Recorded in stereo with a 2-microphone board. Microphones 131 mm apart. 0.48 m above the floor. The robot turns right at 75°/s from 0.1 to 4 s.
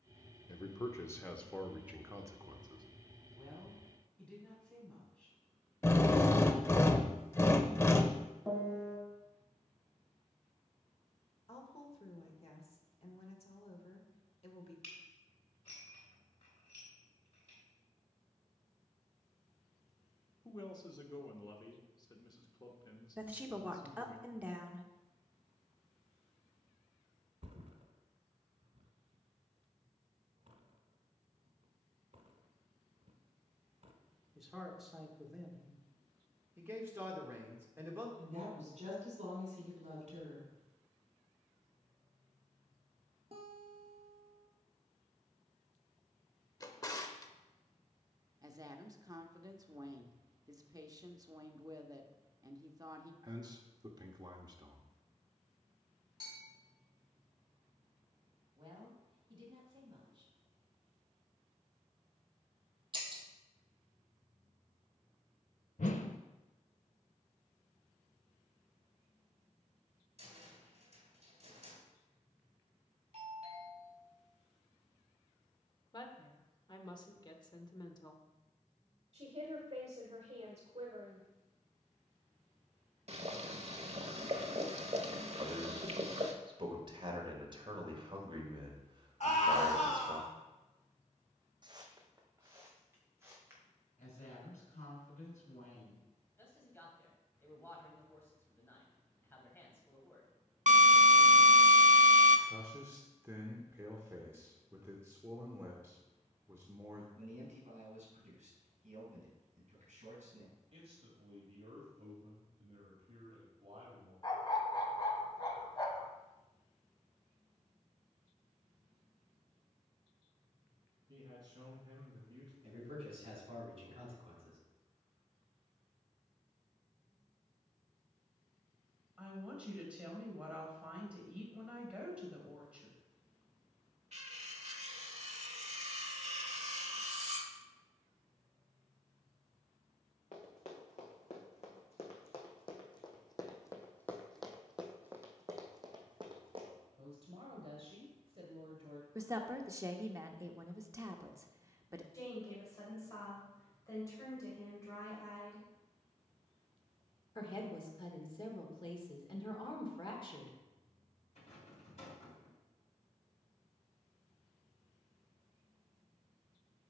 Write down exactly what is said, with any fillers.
Every purchase has far-reaching consequences. Well, he did not say much. I'll pull through, I guess, and when it's all over, it will be. Who else is a-goin', Lovey? Said Missus Clubpins. Bathsheba walked up and down. His heart sank within him. He gave Star the reins, and above... And that was just as long as he had loved her. As Adam's confidence waned, his patience waned with it, and he thought he... Hence the pink limestone. Well, he did not say much. Let her. I mustn't get sentimental. She hid her face in her hands, quivering. Others spoke of tattered and eternally hungry men who fired his father. As Adam's confidence waned. Just as he got there, they were watering the horses for the night and had their hands full of work. Tasha's thin, pale face, with its swollen lips, was more... When the empty vial was produced, he opened it and took a short sniff. Instantly, the earth opened, and there appeared a fly warm. He had shown him the beauty... Every purchase has far-reaching consequences. I want you to tell me what I'll find to eat when I go to the orchard. Goes tomorrow, does she? Said Lord George. For supper, the Shaggy Man ate one of his tablets, but Jane gave a sudden sob, then turned to him dry-eyed. Her head was cut in several places and her arm fractured.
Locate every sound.
0.5 s a man speaking: 95° left, 0.9 m; by 2.8 s 90° right, 0.9 m
3.3 s a woman speaking: 40° right, 3 m; by 5.4 s 10° left, 3 m
5.8 s a drill: 20° left (ahead or behind), 0.5 m
8.5 s a piano: 5° right (ahead or behind), 1.9 m
11.5 s a woman speaking: 50° left (ahead or behind), 1.4 m
14.8 s dishes clattering: 60° left (ahead or behind), 3 m
20.4 s a man speaking: 30° left (ahead or behind), 1.1 m
23.2 s a woman speaking: 15° right (ahead or behind), 0.9 m
27.4 s a thud: 60° right (ahead or behind), 0.9 m
34.4 s a man speaking: 5° right (ahead or behind), 1.3 m
36.6 s a man speaking: 15° right (ahead or behind), 1.4 m
38.2 s a woman speaking: 55° right (ahead or behind), 4.5 m
43.3 s a guitar: 55° right (ahead or behind), 1.3 m
46.6 s a drawer: 30° left (ahead or behind), 0.7 m
48.4 s a woman speaking: 30° right (ahead or behind), 0.8 m
53.2 s a man speaking: 30° right (ahead or behind), 0.8 m
56.2 s a bell: 30° right (ahead or behind), 4 m
58.5 s a woman speaking: 40° right (ahead or behind), 2.5 m
62.9 s breaking glass: 40° right (ahead or behind), 1.7 m
65.8 s a whoosh: 75° left (ahead or behind), 0.6 m
70.2 s a cupboard door: 55° right (ahead or behind), 2.5 m
73.1 s a doorbell: 55° right (ahead or behind), 3.5 m
75.9 s a woman speaking: 35° left (ahead or behind), 1.0 m
79.1 s a woman speaking: 60° right (ahead or behind), 1.3 m
83.1 s boiling: 55° right (ahead or behind), 0.8 m
85.4 s a man speaking: 40° right (ahead or behind), 1.7 m
89.2 s a scream: 65° left (ahead or behind), 2.5 m
91.6 s footsteps: 35° right (ahead or behind), 1.0 m; by 93.6 s 20° right (ahead or behind), 3.5 m
94.0 s a woman speaking: 75° left (ahead or behind), 3 m
96.4 s a man speaking: 15° left (ahead or behind), 2.5 m
100.7 s a drill: 75° right (ahead or behind), 0.6 m
102.5 s a man speaking: 20° right (ahead or behind), 0.9 m
107.2 s a man speaking: 65° right (ahead or behind), 4.5 m
110.7 s a man speaking: 55° right (ahead or behind), 1.9 m
114.2 s a dog barking: 35° left (ahead or behind), 1.1 m
121.1 s a man speaking: 35° right (ahead or behind), 4 m
122.6 s a man speaking: 50° right (ahead or behind), 4.5 m
129.2 s a woman speaking: 10° right (ahead or behind), 2.5 m
134.1 s cutlery clinking: 60° right (ahead or behind), 1.0 m
140.3 s running footsteps: 65° left (ahead or behind), 2.5 m; by 146.8 s 45° right (ahead or behind), 1.8 m
147.0 s a woman speaking: 55° right (ahead or behind), 1.4 m
149.2 s a woman speaking: 25° right (ahead or behind), 0.8 m
152.1 s a woman speaking: 25° left (ahead or behind), 2.5 m
157.3 s a woman speaking: 40° left (ahead or behind), 1.6 m
161.3 s a rattle: 60° left (ahead or behind), 3.5 m